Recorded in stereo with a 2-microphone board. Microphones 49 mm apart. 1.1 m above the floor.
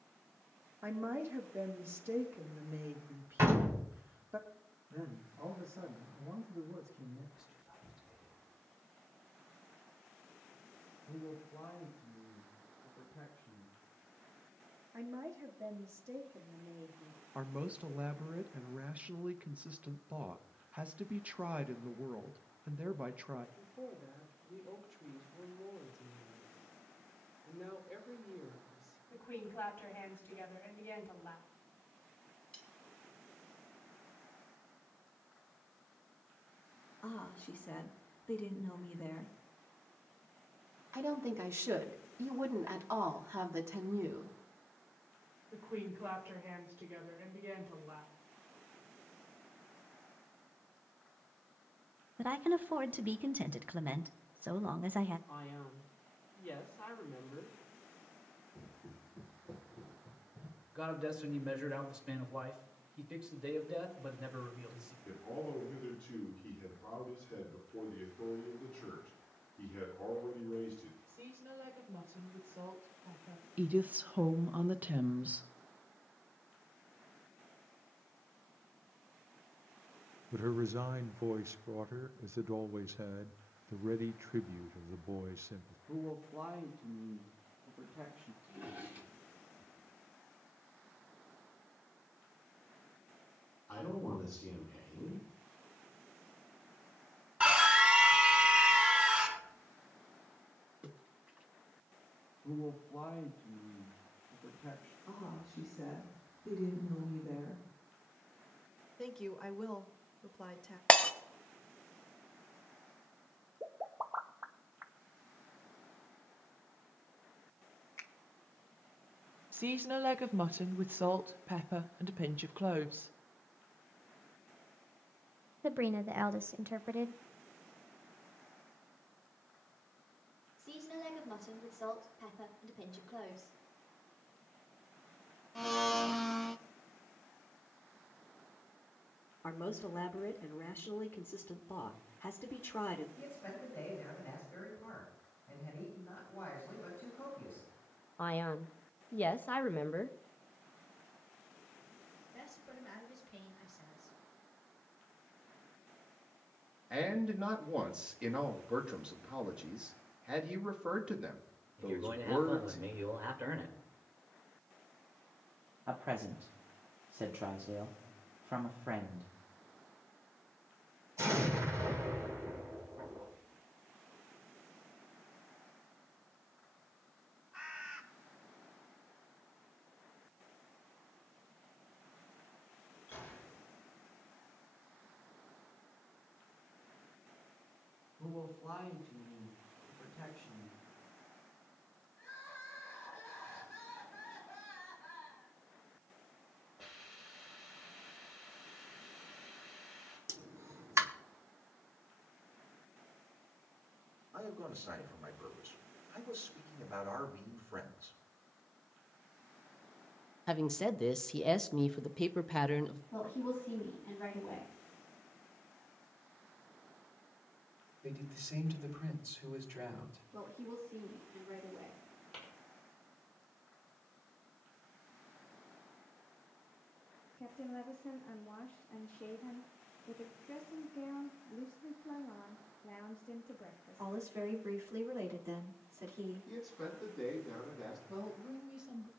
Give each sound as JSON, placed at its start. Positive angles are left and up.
{"t": 0.8, "sound": "a woman speaking", "side_deg": -55, "distance_m": 1.9}
{"t": 3.4, "sound": "a door slam", "side_deg": -65, "distance_m": 3.0}
{"t": 4.9, "sound": "a man speaking", "side_deg": -80, "distance_m": 5.5}
{"t": 7.3, "sound": "whispering", "side_deg": -10, "distance_m": 4.5}
{"t": 11.1, "sound": "a man speaking", "side_deg": 50, "distance_m": 2.5}
{"t": 14.9, "sound": "a woman speaking", "side_deg": -80, "distance_m": 2.0}
{"t": 17.4, "sound": "a man speaking", "side_deg": -30, "distance_m": 0.8}
{"t": 23.6, "sound": "a woman speaking", "side_deg": -5, "distance_m": 2.0}
{"t": 29.1, "sound": "a woman speaking", "side_deg": 45, "distance_m": 4.0}
{"t": 32.5, "sound": "cutlery clinking", "side_deg": 20, "distance_m": 3.0}
{"t": 37.0, "sound": "a woman speaking", "side_deg": 30, "distance_m": 1.5}
{"t": 40.9, "sound": "a woman speaking", "side_deg": -65, "distance_m": 1.3}
{"t": 45.5, "sound": "a woman speaking", "side_deg": -50, "distance_m": 3.0}
{"t": 52.2, "sound": "a woman speaking", "side_deg": -40, "distance_m": 0.6}
{"t": 55.3, "sound": "a man speaking", "side_deg": 30, "distance_m": 2.0}
{"t": 58.5, "sound": "footsteps", "side_deg": 20, "distance_m": 2.5}
{"t": 60.8, "sound": "a man speaking", "side_deg": -15, "distance_m": 2.5}
{"t": 65.0, "sound": "a man speaking", "side_deg": 20, "distance_m": 9.0}
{"t": 71.1, "sound": "a woman speaking", "side_deg": -60, "distance_m": 4.0}
{"t": 73.6, "sound": "a woman speaking", "side_deg": -35, "distance_m": 0.7}
{"t": 80.3, "sound": "a man speaking", "side_deg": -65, "distance_m": 0.5}
{"t": 85.9, "sound": "a man speaking", "side_deg": -30, "distance_m": 1.4}
{"t": 88.4, "sound": "a drawer", "side_deg": -35, "distance_m": 4.0}
{"t": 93.7, "sound": "a man speaking", "side_deg": 15, "distance_m": 9.0}
{"t": 97.4, "sound": "a scream", "side_deg": -25, "distance_m": 3.5}
{"t": 100.8, "sound": "a splash", "side_deg": -30, "distance_m": 1.4}
{"t": 102.4, "sound": "a man speaking", "side_deg": 25, "distance_m": 1.8}
{"t": 105.1, "sound": "a woman speaking", "side_deg": 0, "distance_m": 8.5}
{"t": 109.0, "sound": "a woman speaking", "side_deg": 10, "distance_m": 1.1}
{"t": 110.9, "sound": "breaking glass", "side_deg": 25, "distance_m": 0.9}
{"t": 113.6, "sound": "a pop", "side_deg": -40, "distance_m": 0.7}
{"t": 118.0, "sound": "a finger snap", "side_deg": 75, "distance_m": 1.0}
{"t": 119.5, "sound": "a woman speaking", "side_deg": -45, "distance_m": 0.6}
{"t": 125.6, "sound": "a woman speaking", "side_deg": -50, "distance_m": 0.6}
{"t": 130.6, "sound": "a woman speaking", "side_deg": 0, "distance_m": 2.5}
{"t": 135.6, "sound": "a blender", "side_deg": 0, "distance_m": 0.6}
{"t": 139.4, "sound": "a man speaking", "side_deg": 40, "distance_m": 1.0}
{"t": 143.2, "sound": "a man speaking", "side_deg": 35, "distance_m": 7.5}
{"t": 148.2, "sound": "a man speaking", "side_deg": 30, "distance_m": 0.6}
{"t": 152.3, "sound": "a woman speaking", "side_deg": 5, "distance_m": 4.5}
{"t": 156.9, "sound": "a man speaking", "side_deg": -20, "distance_m": 1.5}
{"t": 161.8, "sound": "a man speaking", "side_deg": -55, "distance_m": 2.0}
{"t": 165.9, "sound": "a man speaking", "side_deg": -50, "distance_m": 1.1}
{"t": 171.2, "sound": "an explosion", "side_deg": -75, "distance_m": 5.5}
{"t": 177.5, "sound": "a bird", "side_deg": -30, "distance_m": 2.0}
{"t": 183.1, "sound": "a gunshot", "side_deg": 35, "distance_m": 4.5}
{"t": 188.2, "sound": "a man speaking", "side_deg": 10, "distance_m": 5.0}
{"t": 192.2, "sound": "crying", "side_deg": 20, "distance_m": 6.0}
{"t": 196.8, "sound": "a hiss", "side_deg": 0, "distance_m": 4.0}
{"t": 200.3, "sound": "a pop", "side_deg": -65, "distance_m": 0.8}
{"t": 204.3, "sound": "a man speaking", "side_deg": -60, "distance_m": 2.5}
{"t": 210.5, "sound": "a woman speaking", "side_deg": 5, "distance_m": 0.6}
{"t": 213.1, "sound": "a woman speaking", "side_deg": 40, "distance_m": 7.0}
{"t": 218.0, "sound": "a man speaking", "side_deg": -55, "distance_m": 3.5}
{"t": 220.3, "sound": "a woman speaking", "side_deg": -80, "distance_m": 2.5}
{"t": 222.3, "sound": "tapping", "side_deg": 5, "distance_m": 7.0}
{"t": 227.4, "sound": "a woman speaking", "side_deg": 30, "distance_m": 1.6}
{"t": 234.0, "sound": "a woman speaking", "side_deg": -85, "distance_m": 2.5}
{"t": 236.5, "sound": "a man speaking", "side_deg": 0, "distance_m": 8.5}
{"t": 238.1, "sound": "a woman speaking", "side_deg": -20, "distance_m": 6.0}